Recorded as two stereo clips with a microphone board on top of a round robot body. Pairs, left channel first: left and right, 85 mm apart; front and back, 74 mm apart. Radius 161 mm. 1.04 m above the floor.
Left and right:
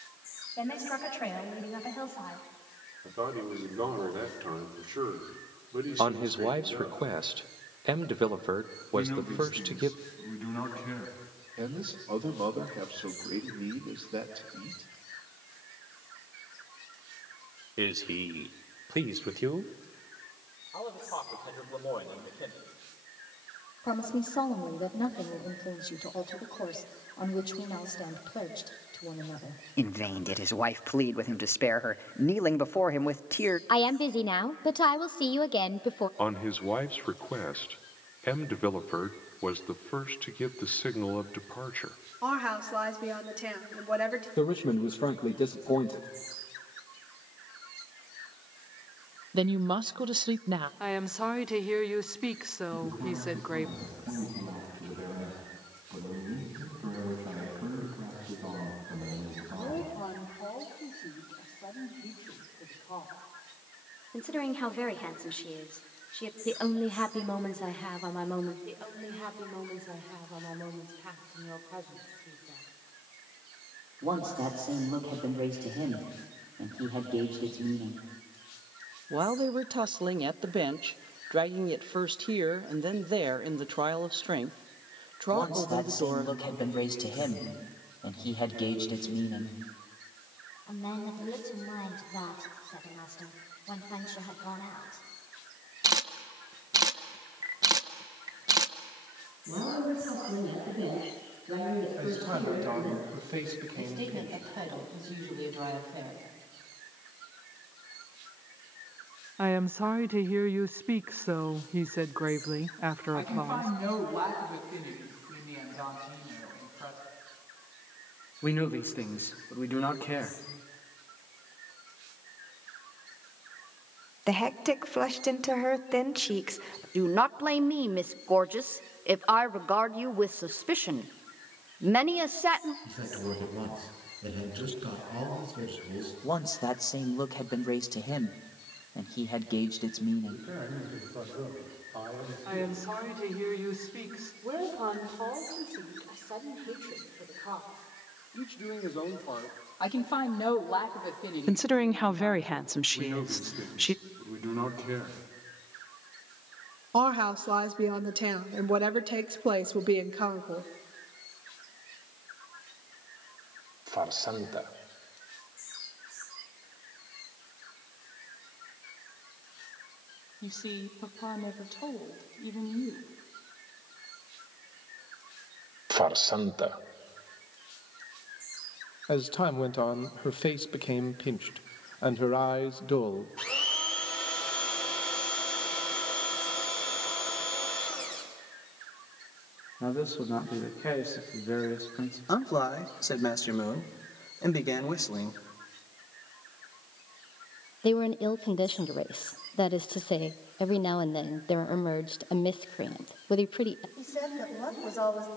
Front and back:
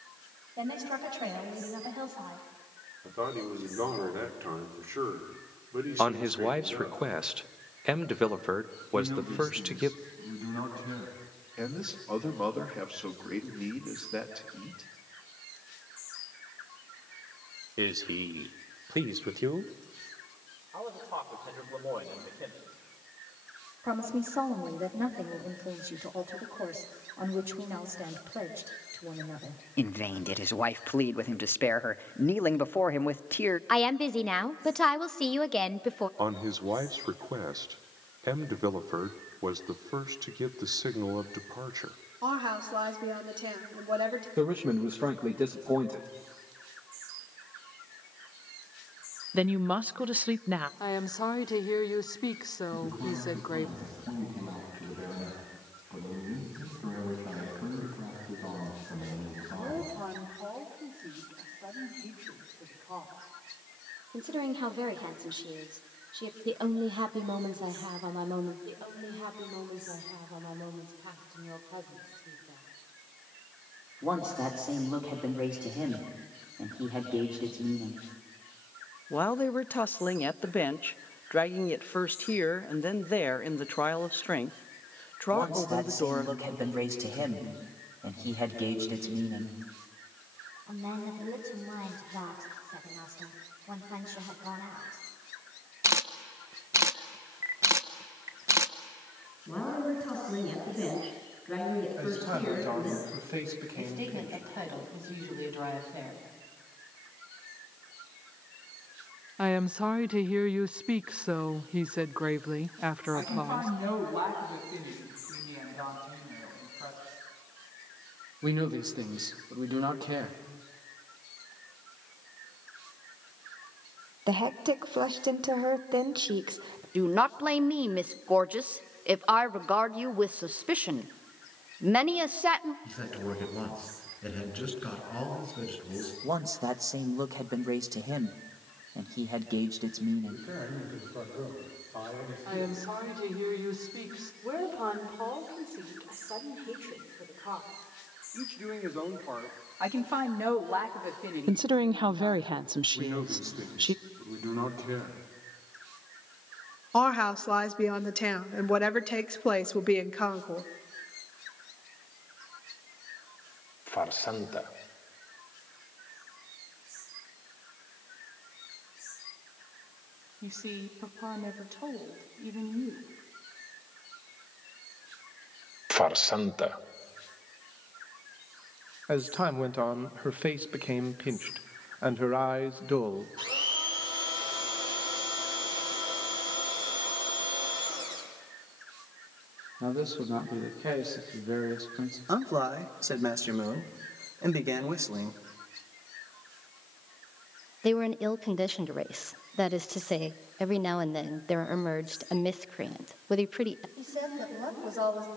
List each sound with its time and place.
0.6 s a woman speaking: 155° left, 7 m
3.0 s a man speaking: 125° right, 3 m
6.0 s a man speaking: 100° right, 1.1 m
8.9 s a man speaking: 170° left, 8 m
11.6 s a man speaking: 100° right, 2 m
17.8 s a man speaking: 140° right, 1.0 m
20.7 s a man speaking: 130° left, 5 m
23.8 s a woman speaking: 120° left, 3 m
29.8 s a man speaking: 45° left, 0.8 m
33.7 s a woman speaking: 80° left, 0.7 m
36.2 s a man speaking: 160° left, 1.2 m
42.2 s a woman speaking: 170° right, 2.5 m
44.4 s a man speaking: 115° left, 1.0 m
49.3 s a woman speaking: 110° right, 0.6 m
50.8 s a woman speaking: 5° right, 0.8 m
52.7 s a man speaking: 125° right, 9.5 m
59.5 s a woman speaking: 120° left, 3.5 m
64.1 s a woman speaking: 170° left, 3 m
66.5 s a woman speaking: 170° left, 1.8 m
68.7 s a woman speaking: 160° right, 4.5 m
74.0 s a man speaking: 105° right, 4 m
79.1 s a woman speaking: 65° right, 0.6 m
85.3 s a man speaking: 125° left, 4.5 m
90.7 s a woman speaking: 150° left, 5 m
95.8 s a camera shutter: 130° right, 1.2 m
99.5 s a woman speaking: 80° right, 9 m
102.0 s a man speaking: 130° right, 6 m
103.8 s a woman speaking: 125° right, 8.5 m
109.4 s a woman speaking: 120° right, 0.5 m
113.1 s a woman speaking: 140° right, 9 m
118.4 s a man speaking: 155° left, 2 m
124.3 s a woman speaking: straight behind, 1.1 m
127.0 s a woman speaking: 130° right, 0.8 m
132.8 s a man speaking: 80° right, 8 m
136.2 s a man speaking: 135° left, 1.2 m
140.2 s a man speaking: 130° right, 5 m
142.4 s a woman speaking: 145° right, 4.5 m
144.4 s a woman speaking: 120° right, 4.5 m
148.3 s a man speaking: 105° left, 1.9 m
149.8 s a woman speaking: 120° left, 2.5 m
151.5 s a woman speaking: straight behind, 0.5 m
152.9 s a man speaking: 140° right, 3 m
156.9 s a woman speaking: 80° right, 1.0 m
163.9 s a man speaking: 65° right, 1.3 m
170.4 s a woman speaking: 125° left, 2.5 m
175.9 s a man speaking: 105° right, 0.9 m
179.1 s a man speaking: 110° left, 0.7 m
183.4 s a blender: 170° left, 4.5 m
189.8 s a man speaking: 150° left, 2 m
192.3 s a man speaking: 135° left, 1.5 m
197.8 s a woman speaking: 90° left, 0.5 m
204.0 s a woman speaking: 150° left, 7.5 m